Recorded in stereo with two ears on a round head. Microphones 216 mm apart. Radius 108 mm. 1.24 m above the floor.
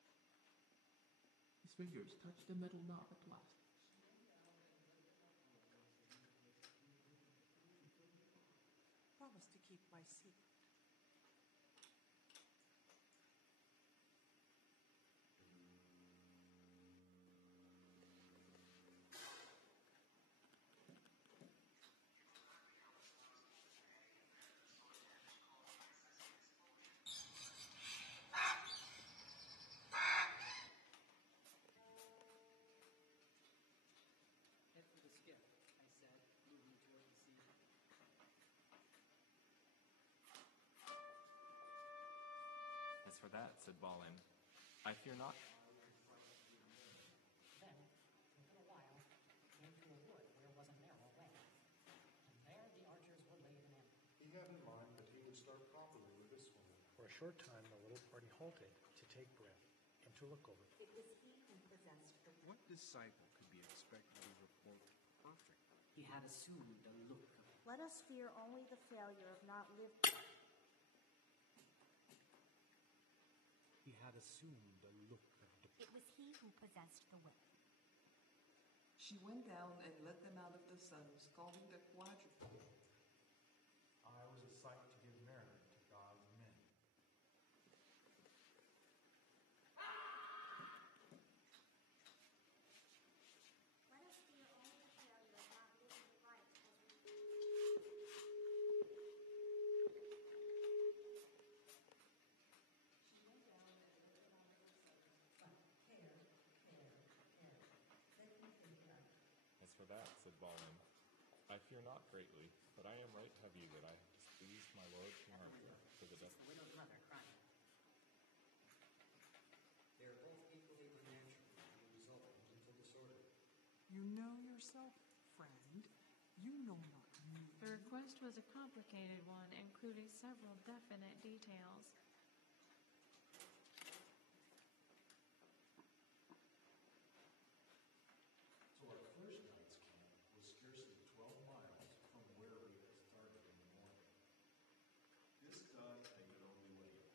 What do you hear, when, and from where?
1.6 s a woman speaking: 30° right (ahead or behind), 1.1 m
3.8 s a woman speaking: 40° left (ahead or behind), 7.5 m
5.4 s a man speaking: 55° left (ahead or behind), 9 m
9.2 s a woman speaking: 5° left (ahead or behind), 1.0 m
15.4 s singing: 25° left (ahead or behind), 5.5 m
19.1 s a gunshot: 35° left (ahead or behind), 8 m
22.1 s a man speaking: 15° left (ahead or behind), 9.5 m
27.1 s a bird: centre (ahead or behind), 1.8 m
31.8 s a guitar: 40° left (ahead or behind), 5 m
34.7 s a man speaking: 35° left (ahead or behind), 2.5 m
40.9 s a trumpet: 75° left (ahead or behind), 4.5 m
43.0 s a man speaking: 65° left (ahead or behind), 0.7 m
45.4 s a man speaking: 80° left, 6 m
47.5 s a man speaking: centre (ahead or behind), 3 m
54.2 s a man speaking: 20° left (ahead or behind), 3 m
57.0 s a man speaking: 5° right (ahead or behind), 0.8 m
60.8 s a woman speaking: 15° left (ahead or behind), 4 m
62.4 s a man speaking: 45° left (ahead or behind), 0.7 m
66.0 s a man speaking: 60° left (ahead or behind), 1.9 m
67.7 s a woman speaking: 15° left (ahead or behind), 0.9 m
70.0 s breaking glass: 30° left (ahead or behind), 1.0 m
73.8 s a man speaking: 30° right (ahead or behind), 0.5 m
75.8 s a woman speaking: 75° right (ahead or behind), 0.5 m
79.0 s a woman speaking: centre (ahead or behind), 2.5 m
82.4 s a whoosh: 55° left (ahead or behind), 5 m
84.0 s a man speaking: 5° left (ahead or behind), 4.5 m
89.8 s a scream: 85° left, 4.5 m
93.9 s a woman speaking: 10° right (ahead or behind), 3 m
97.0 s an alarm: 50° left (ahead or behind), 1.7 m
103.0 s a woman speaking: 70° left (ahead or behind), 4 m
105.4 s a woman speaking: 35° left (ahead or behind), 6 m
109.6 s a man speaking: 25° right (ahead or behind), 0.6 m
115.3 s a man speaking: 85° left, 2.5 m
120.0 s a man speaking: 35° left (ahead or behind), 4.5 m
123.9 s a woman speaking: 70° left (ahead or behind), 0.9 m
127.6 s a woman speaking: 60° left (ahead or behind), 0.9 m
133.7 s a camera shutter: 60° left (ahead or behind), 1.2 m
138.8 s a man speaking: 85° left, 7.5 m
145.4 s a man speaking: 60° left (ahead or behind), 6.5 m